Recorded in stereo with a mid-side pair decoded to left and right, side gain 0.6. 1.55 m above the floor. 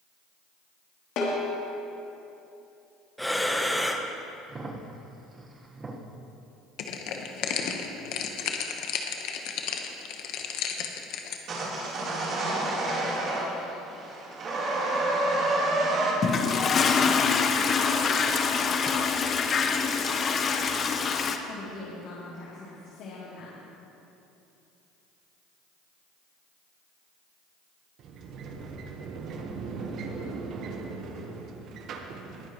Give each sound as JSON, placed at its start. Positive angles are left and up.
{"t": 1.2, "sound": "a snare drum", "azimuth_deg": 65, "distance_m": 3.0}
{"t": 3.2, "sound": "breathing", "azimuth_deg": 0, "distance_m": 0.9}
{"t": 4.5, "sound": "a crack", "azimuth_deg": -25, "distance_m": 1.4}
{"t": 6.8, "sound": "crushing", "azimuth_deg": 65, "distance_m": 1.1}
{"t": 11.5, "sound": "sawing", "azimuth_deg": -50, "distance_m": 3.5}
{"t": 16.2, "sound": "a toilet flushing", "azimuth_deg": 35, "distance_m": 0.9}
{"t": 21.5, "sound": "a woman speaking", "azimuth_deg": 60, "distance_m": 3.0}
{"t": 28.0, "sound": "a sliding door", "azimuth_deg": -55, "distance_m": 1.2}